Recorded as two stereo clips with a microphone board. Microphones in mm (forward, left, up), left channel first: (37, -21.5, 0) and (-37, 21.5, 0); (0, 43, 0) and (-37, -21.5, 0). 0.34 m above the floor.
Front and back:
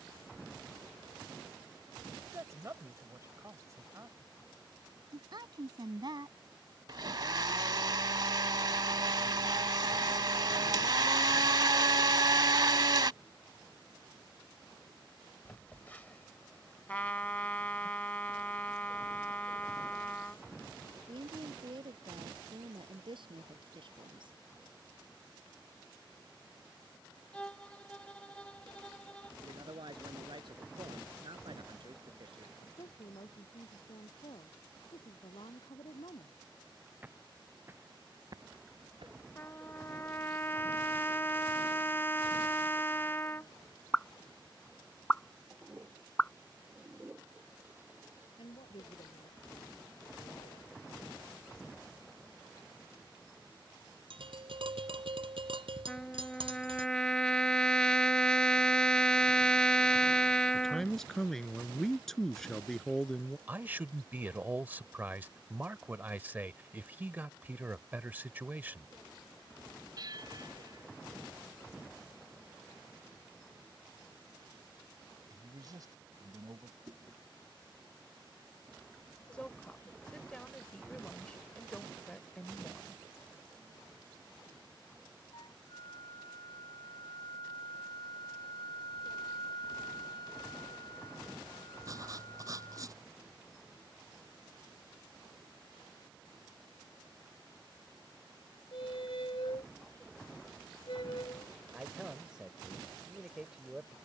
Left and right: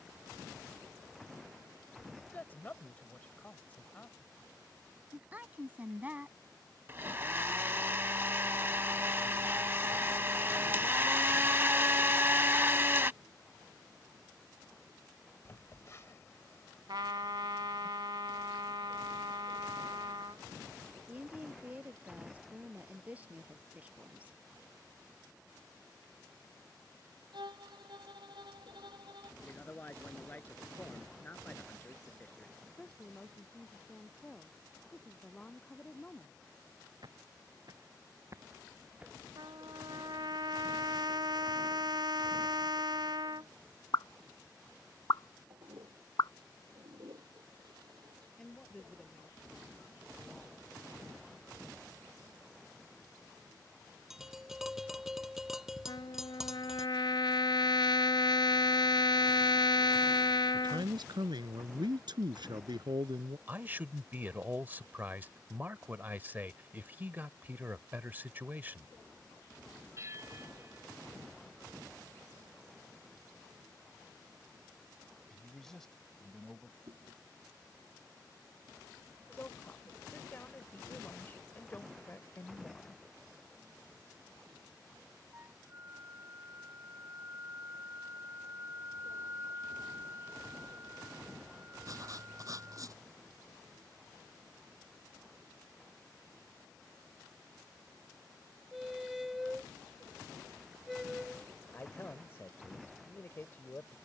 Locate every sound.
2.3 s a woman speaking: 115° left
5.1 s a woman speaking: 175° left
6.9 s a blender: straight behind
15.4 s a phone buzzing: 30° left
16.9 s a trumpet: 105° right
21.1 s a woman speaking: 170° left
27.3 s a violin: 110° right
29.4 s a man speaking: 130° left
32.6 s a woman speaking: 15° right
37.0 s footsteps: 140° right; by 39.2 s 160° left
39.4 s a trumpet: 95° right
43.9 s a pop: 45° left
45.5 s a toilet flushing: 145° right
48.4 s a woman speaking: 20° right
54.1 s tapping: 155° left
55.9 s a trumpet: 50° left
60.5 s a man speaking: 115° right
63.5 s a man speaking: 160° right
70.0 s a bell: 170° right
75.3 s a man speaking: 145° left
76.9 s chewing: 155° right
79.3 s a woman speaking: 35° left
85.3 s a flute: 60° right
91.8 s writing: 160° right
98.7 s a squeak: 30° right
101.7 s a man speaking: 75° left